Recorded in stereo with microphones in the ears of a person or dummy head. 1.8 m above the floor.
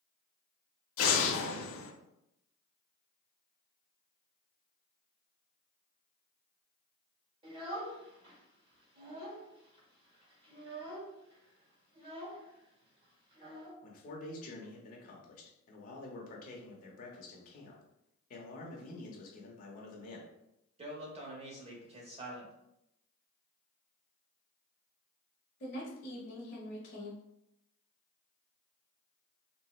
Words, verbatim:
When four days' journey had been accomplished, and while they were partaking of their breakfast in camp, an alarm of Indians was given by one of the men. Joe looked on uneasily but kept silent. The next evening Henry came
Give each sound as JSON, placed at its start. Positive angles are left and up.
{"t": 1.0, "sound": "an explosion", "side_deg": 85, "distance_m": 0.6}
{"t": 7.4, "sound": "a child speaking", "side_deg": -30, "distance_m": 1.6}
{"t": 13.8, "sound": "a man speaking", "side_deg": 50, "distance_m": 0.8}
{"t": 20.8, "sound": "a man speaking", "side_deg": -35, "distance_m": 0.9}
{"t": 25.6, "sound": "a woman speaking", "side_deg": 45, "distance_m": 0.9}